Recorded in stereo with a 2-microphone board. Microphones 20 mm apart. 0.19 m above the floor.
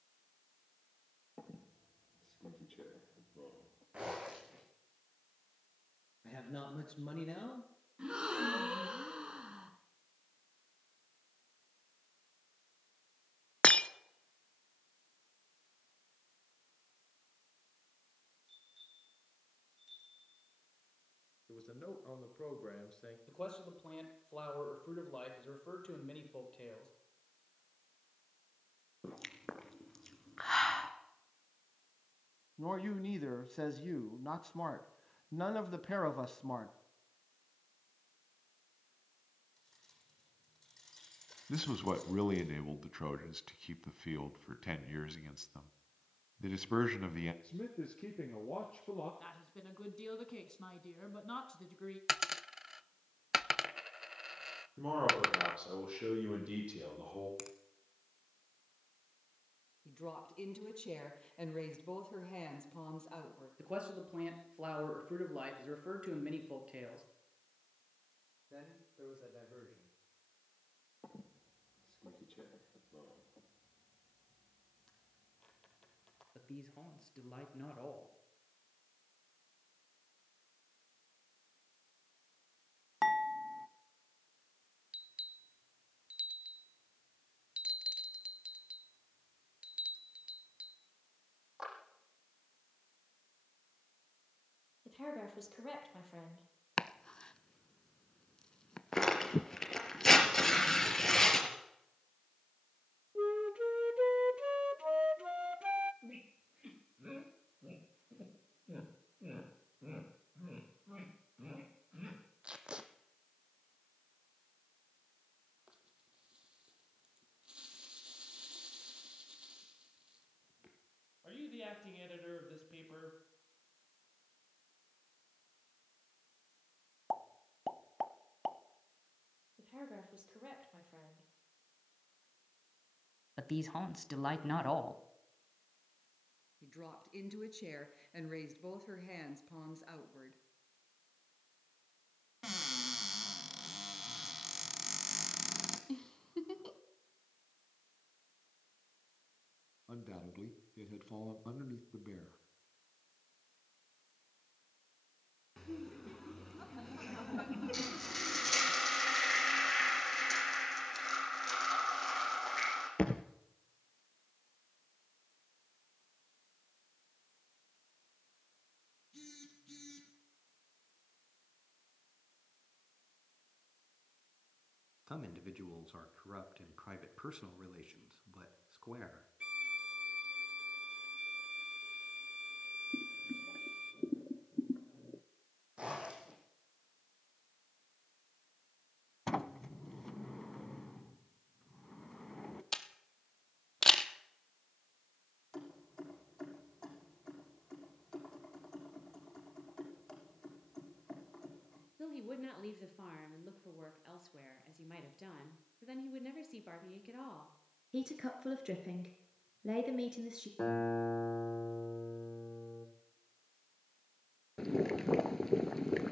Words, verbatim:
Squeaky chair. Oh. I have not much money now. There was a note on the program saying, "The quest for the plant, flower, or fruit of life is referred to in many folk tales." Nor you neither, says you, not smart. None of the pair of us smart. This was what really enabled the Trojans to keep the field for ten years against them. The dispersion of the enemy. Smith is keeping a watchful eye. That has been a good deal the case, my dear, but not to the degree. Tomorrow, perhaps, I will show you in detail the whole. He dropped into a chair and raised both her hands, palms outward. The quest for the plant, flower, or fruit of life is referred to in many folk tales. Then there was a diversion. Squeaky chair. Oh. But these haunts delight not all. The paragraph was correct, my friend. Are you the acting editor of this paper? The paragraph was correct, my friend. But these haunts delight not all. He dropped into a chair and raised both her hands, palms outward. Undoubtedly, it had fallen underneath the bear. Some individuals are corrupt in private personal relations, but square. Still, he would not leave the farm and look for work elsewhere, as he might have done, for then he would never see Barbie Ink at all. Heat a cupful of dripping. Lay the meat in the stew.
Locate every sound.
1.4 s a squeak: 20° left (ahead or behind), 4 m
3.9 s a zipper: 85° right, 8.5 m
6.2 s a man speaking: 40° left (ahead or behind), 4 m
8.0 s a gasp: 55° right (ahead or behind), 2.5 m
13.6 s breaking glass: 75° left (ahead or behind), 0.7 m
18.5 s a bell: 15° right (ahead or behind), 9 m
21.5 s a man speaking: 35° left (ahead or behind), 3.5 m
23.3 s a man speaking: 40° left (ahead or behind), 5.5 m
29.0 s a pop: 20° left (ahead or behind), 2 m
32.6 s a man speaking: 20° left (ahead or behind), 1.0 m
39.6 s keys jangling: 15° left (ahead or behind), 7.5 m
41.5 s a man speaking: 30° right (ahead or behind), 1.2 m
47.4 s a man speaking: 70° left (ahead or behind), 3 m
49.2 s a woman speaking: 30° left (ahead or behind), 1.9 m
52.1 s a dropped coin: 15° right (ahead or behind), 0.5 m
54.8 s a man speaking: 65° right (ahead or behind), 7.5 m
57.4 s a finger snap: 30° right (ahead or behind), 1.6 m
59.9 s a woman speaking: 45° left (ahead or behind), 5.5 m
63.6 s a man speaking: 70° right (ahead or behind), 5 m
68.5 s a man speaking: 55° right (ahead or behind), 10 m
71.0 s a squeak: 30° left (ahead or behind), 4.5 m
76.3 s a man speaking: 35° left (ahead or behind), 4.5 m
83.0 s dishes clattering: 15° right (ahead or behind), 1.1 m
84.9 s a bell: 75° right (ahead or behind), 0.7 m
91.6 s a clap: 40° right (ahead or behind), 8.5 m
94.8 s a woman speaking: 5° right (ahead or behind), 6 m
96.8 s chopping: 40° left (ahead or behind), 0.6 m
98.9 s tearing paper: 15° left (ahead or behind), 4.5 m
103.2 s a flute: 70° right (ahead or behind), 0.7 m
106.0 s a squeak: 45° right (ahead or behind), 5.5 m
112.4 s tape being pulled: 55° right (ahead or behind), 1.6 m
115.7 s a rattle: 50° right (ahead or behind), 3 m
121.2 s a woman speaking: 10° right (ahead or behind), 6.5 m
127.1 s a pop: 15° right (ahead or behind), 1.0 m
129.6 s a woman speaking: 70° right (ahead or behind), 6 m
133.4 s a man speaking: centre (ahead or behind), 1.5 m
136.6 s a woman speaking: 5° left (ahead or behind), 2.5 m
142.4 s a cupboard door: 20° right (ahead or behind), 1.9 m
145.9 s a giggle: 30° left (ahead or behind), 1.2 m
149.9 s a man speaking: 5° left (ahead or behind), 2.0 m
155.6 s laughter: 15° left (ahead or behind), 2 m
157.7 s frying: 5° left (ahead or behind), 6.5 m
163.0 s a thud: 75° left (ahead or behind), 2 m
169.1 s a phone buzzing: 10° left (ahead or behind), 6.5 m
175.1 s a man speaking: 45° right (ahead or behind), 2.5 m
179.4 s a violin: 65° right (ahead or behind), 1.6 m
182.9 s boiling: 45° left (ahead or behind), 0.9 m
185.8 s a zipper: 80° right, 7.5 m
189.3 s a sliding door: 20° left (ahead or behind), 1.0 m
192.7 s a camera shutter: 25° left (ahead or behind), 1.3 m
195.5 s keys jangling: 30° left (ahead or behind), 6 m
202.0 s a woman speaking: 20° right (ahead or behind), 3.5 m
207.9 s a woman speaking: 35° right (ahead or behind), 2.5 m
210.6 s a guitar: 60° left (ahead or behind), 6 m
214.6 s boiling: 20° left (ahead or behind), 0.6 m